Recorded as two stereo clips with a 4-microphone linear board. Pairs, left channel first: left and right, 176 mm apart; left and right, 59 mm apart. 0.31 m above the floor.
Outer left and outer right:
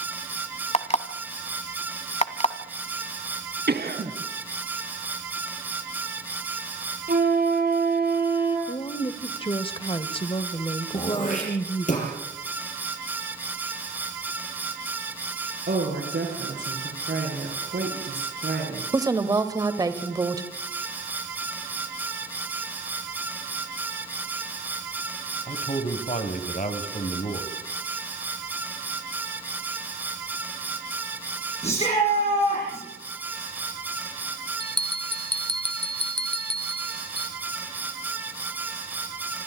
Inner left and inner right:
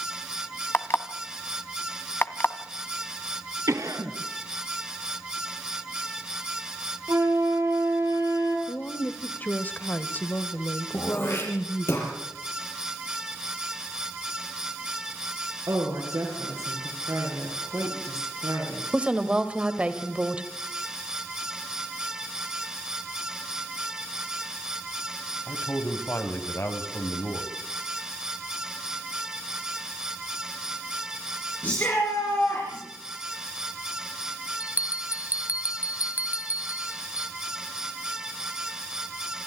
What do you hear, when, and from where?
0.7 s an alarm clock: 40° left (ahead or behind), 1.0 m
3.7 s a cough: 65° right (ahead or behind), 2.5 m
7.1 s a flute: 60° right (ahead or behind), 4.5 m
8.7 s a woman speaking: 30° left (ahead or behind), 0.9 m
10.9 s throat clearing: 45° left (ahead or behind), 6.5 m
15.7 s a woman speaking: 75° right (ahead or behind), 7 m
18.9 s a woman speaking: 20° right (ahead or behind), 1.4 m
25.5 s a man speaking: 45° left (ahead or behind), 2.5 m
31.6 s a shout: 35° left (ahead or behind), 6.5 m
34.6 s a bell: 25° right (ahead or behind), 1.5 m